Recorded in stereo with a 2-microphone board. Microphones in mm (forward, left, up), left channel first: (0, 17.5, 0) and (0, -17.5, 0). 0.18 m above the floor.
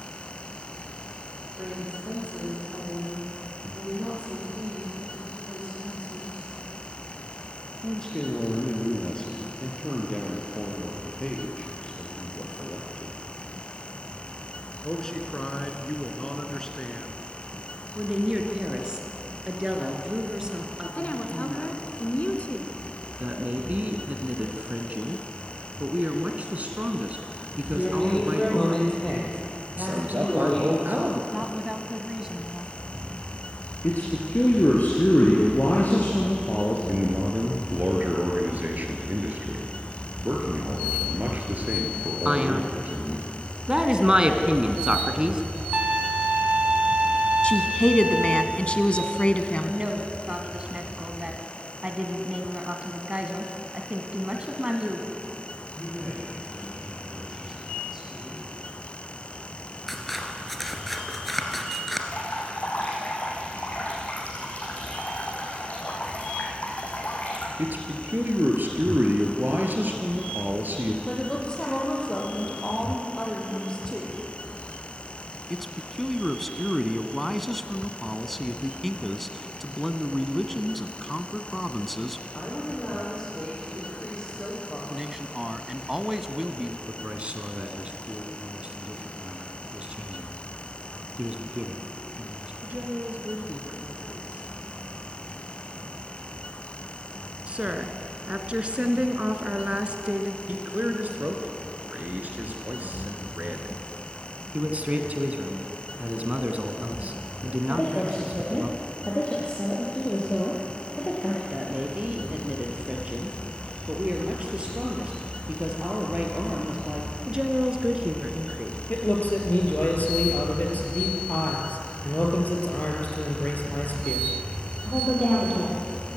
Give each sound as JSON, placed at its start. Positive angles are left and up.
{"t": 1.6, "sound": "a woman speaking", "side_deg": -50, "distance_m": 9.5}
{"t": 7.8, "sound": "a man speaking", "side_deg": 25, "distance_m": 3.5}
{"t": 14.8, "sound": "a man speaking", "side_deg": 15, "distance_m": 2.0}
{"t": 17.9, "sound": "a woman speaking", "side_deg": -20, "distance_m": 2.5}
{"t": 20.9, "sound": "a woman speaking", "side_deg": 40, "distance_m": 2.0}
{"t": 23.2, "sound": "a woman speaking", "side_deg": -45, "distance_m": 1.9}
{"t": 27.8, "sound": "a man speaking", "side_deg": 20, "distance_m": 5.5}
{"t": 29.8, "sound": "a man speaking", "side_deg": -60, "distance_m": 3.0}
{"t": 31.3, "sound": "a woman speaking", "side_deg": -15, "distance_m": 1.0}
{"t": 33.8, "sound": "a man speaking", "side_deg": 55, "distance_m": 3.0}
{"t": 36.9, "sound": "a man speaking", "side_deg": -55, "distance_m": 3.0}
{"t": 42.2, "sound": "a man speaking", "side_deg": -25, "distance_m": 1.6}
{"t": 45.7, "sound": "a violin", "side_deg": -30, "distance_m": 1.6}
{"t": 47.4, "sound": "a woman speaking", "side_deg": 35, "distance_m": 1.3}
{"t": 49.7, "sound": "a woman speaking", "side_deg": -30, "distance_m": 1.7}
{"t": 55.7, "sound": "a man speaking", "side_deg": -5, "distance_m": 9.0}
{"t": 59.9, "sound": "scissors", "side_deg": 0, "distance_m": 2.0}
{"t": 62.1, "sound": "dripping", "side_deg": 40, "distance_m": 5.5}
{"t": 67.6, "sound": "a man speaking", "side_deg": -65, "distance_m": 3.0}
{"t": 71.0, "sound": "a woman speaking", "side_deg": 25, "distance_m": 6.0}
{"t": 75.5, "sound": "a man speaking", "side_deg": 5, "distance_m": 1.2}
{"t": 82.3, "sound": "a woman speaking", "side_deg": 5, "distance_m": 9.5}
{"t": 84.9, "sound": "a man speaking", "side_deg": -10, "distance_m": 1.2}
{"t": 86.9, "sound": "a man speaking", "side_deg": -35, "distance_m": 1.8}
{"t": 92.6, "sound": "a woman speaking", "side_deg": -45, "distance_m": 2.0}
{"t": 97.5, "sound": "a woman speaking", "side_deg": -35, "distance_m": 1.8}
{"t": 100.5, "sound": "a man speaking", "side_deg": -55, "distance_m": 3.0}
{"t": 104.5, "sound": "a man speaking", "side_deg": -45, "distance_m": 2.0}
{"t": 107.7, "sound": "a woman speaking", "side_deg": 35, "distance_m": 3.5}
{"t": 111.5, "sound": "a woman speaking", "side_deg": -35, "distance_m": 3.5}
{"t": 117.3, "sound": "a woman speaking", "side_deg": -25, "distance_m": 1.9}
{"t": 118.9, "sound": "a man speaking", "side_deg": 55, "distance_m": 4.0}
{"t": 124.8, "sound": "a woman speaking", "side_deg": 30, "distance_m": 7.5}